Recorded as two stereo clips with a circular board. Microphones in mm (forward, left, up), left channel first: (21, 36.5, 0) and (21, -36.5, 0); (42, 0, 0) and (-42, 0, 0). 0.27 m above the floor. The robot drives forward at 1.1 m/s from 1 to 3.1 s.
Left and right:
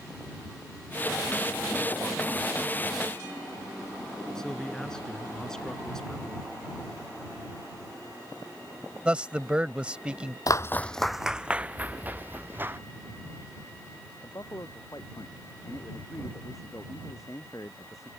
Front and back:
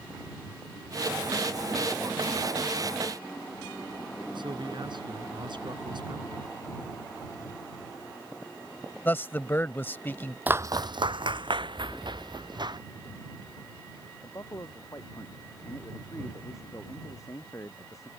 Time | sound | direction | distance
4.3 | a man speaking | 170° left | ?
9.1 | a man speaking | 30° right | ?
10.5 | footsteps | 115° left | ?
14.2 | a man speaking | 50° left | ?